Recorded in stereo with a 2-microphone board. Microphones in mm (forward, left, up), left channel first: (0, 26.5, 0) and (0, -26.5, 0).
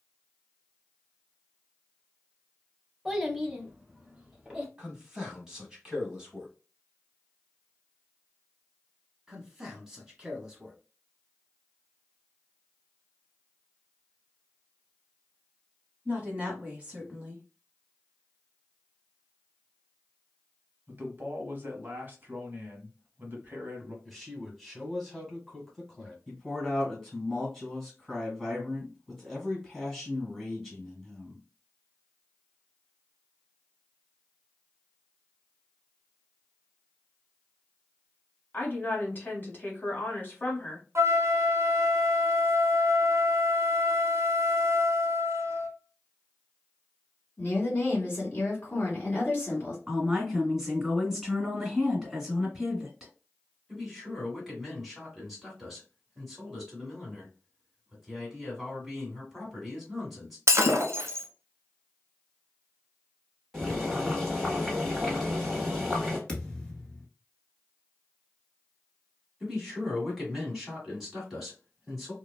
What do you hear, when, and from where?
3.0 s a child speaking: 5° right (ahead or behind), 0.6 m; by 4.7 s 10° right (ahead or behind), 1.5 m
4.8 s a man speaking: 10° right (ahead or behind), 1.1 m
9.3 s a man speaking: 10° right (ahead or behind), 1.2 m
16.1 s a woman speaking: 25° right (ahead or behind), 1.3 m
20.9 s a man speaking: 35° right (ahead or behind), 1.1 m
24.1 s a man speaking: centre (ahead or behind), 1.2 m
26.3 s a man speaking: 5° left (ahead or behind), 1.7 m
38.5 s a woman speaking: 35° left (ahead or behind), 1.2 m
41.0 s a flute: 55° right (ahead or behind), 0.8 m
47.4 s a woman speaking: 25° left (ahead or behind), 1.1 m
49.9 s a woman speaking: 5° right (ahead or behind), 2 m
53.7 s a man speaking: centre (ahead or behind), 1.8 m
60.5 s breaking glass: 60° right (ahead or behind), 0.8 m
63.5 s boiling: 10° left (ahead or behind), 1.3 m
66.3 s a thud: 10° left (ahead or behind), 1.3 m
69.4 s a man speaking: centre (ahead or behind), 1.8 m